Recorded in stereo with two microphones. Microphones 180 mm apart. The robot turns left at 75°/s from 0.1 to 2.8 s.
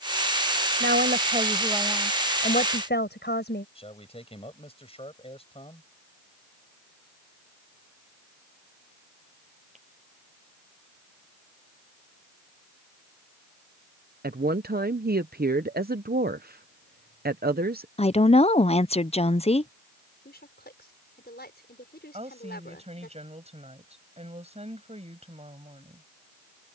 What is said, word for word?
Now I must tell you who I am, and what befell to cause me. Shall we take him up, Mister Sharp? Asked Tom. At one time he appeared as a dwarf. At others... I don't know, answered Jonesy. I'll see the Attorney General tonight, and will send for you tomorrow morning.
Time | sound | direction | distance
0.8 | a woman speaking | 100° right | ?
3.8 | a man speaking | 35° left (ahead or behind) | ?
9.8 | tapping | 40° right (ahead or behind) | ?
14.2 | a woman speaking | 60° right (ahead or behind) | ?
18.0 | a woman speaking | 35° left (ahead or behind) | ?
20.2 | a woman speaking | 65° left (ahead or behind) | ?
22.1 | a woman speaking | 35° right (ahead or behind) | ?